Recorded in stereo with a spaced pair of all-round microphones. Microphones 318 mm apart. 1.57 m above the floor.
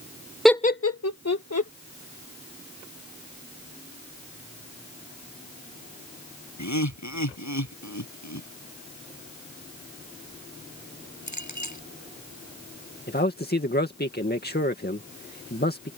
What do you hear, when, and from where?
0.5 s laughter: centre (ahead or behind); by 1.7 s 55° left (ahead or behind)
6.6 s laughter: 60° left (ahead or behind)
11.3 s a clink: 60° left (ahead or behind)
13.1 s a man speaking: 30° left (ahead or behind)